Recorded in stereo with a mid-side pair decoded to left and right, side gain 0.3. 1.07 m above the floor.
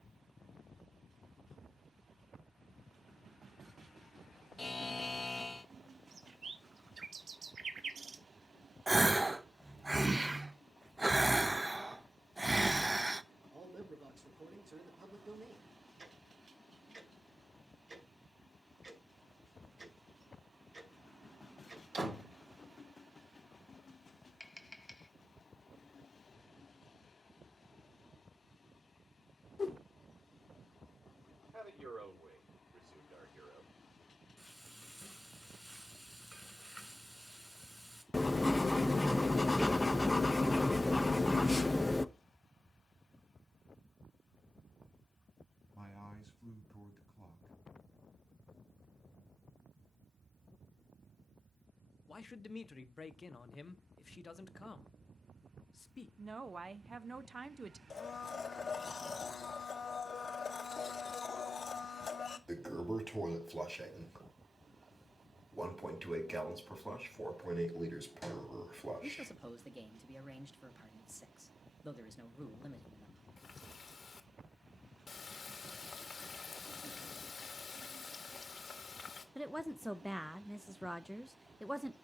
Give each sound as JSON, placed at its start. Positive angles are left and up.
{"t": 4.6, "sound": "a buzzer", "azimuth_deg": 25, "distance_m": 0.7}
{"t": 6.1, "sound": "a bird", "azimuth_deg": -65, "distance_m": 0.9}
{"t": 8.9, "sound": "a gasp", "azimuth_deg": -20, "distance_m": 0.6}
{"t": 13.5, "sound": "a man speaking", "azimuth_deg": -50, "distance_m": 2.5}
{"t": 16.0, "sound": "ticking", "azimuth_deg": -50, "distance_m": 2.5}
{"t": 21.9, "sound": "a door slam", "azimuth_deg": -60, "distance_m": 3.5}
{"t": 24.4, "sound": "tapping", "azimuth_deg": 15, "distance_m": 0.6}
{"t": 29.6, "sound": "a whoosh", "azimuth_deg": 45, "distance_m": 1.0}
{"t": 31.5, "sound": "a man speaking", "azimuth_deg": -65, "distance_m": 3.5}
{"t": 34.4, "sound": "frying", "azimuth_deg": -5, "distance_m": 2.5}
{"t": 38.1, "sound": "writing", "azimuth_deg": 30, "distance_m": 0.6}
{"t": 45.7, "sound": "a man speaking", "azimuth_deg": -5, "distance_m": 2.0}
{"t": 52.1, "sound": "a man speaking", "azimuth_deg": 50, "distance_m": 0.8}
{"t": 56.2, "sound": "a woman speaking", "azimuth_deg": -40, "distance_m": 0.6}
{"t": 57.9, "sound": "a blender", "azimuth_deg": 60, "distance_m": 0.8}
{"t": 62.5, "sound": "a toilet flushing", "azimuth_deg": -10, "distance_m": 2.5}
{"t": 69.0, "sound": "a man speaking", "azimuth_deg": -10, "distance_m": 1.3}
{"t": 73.4, "sound": "a running tap", "azimuth_deg": 55, "distance_m": 1.0}
{"t": 79.3, "sound": "a woman speaking", "azimuth_deg": 0, "distance_m": 0.5}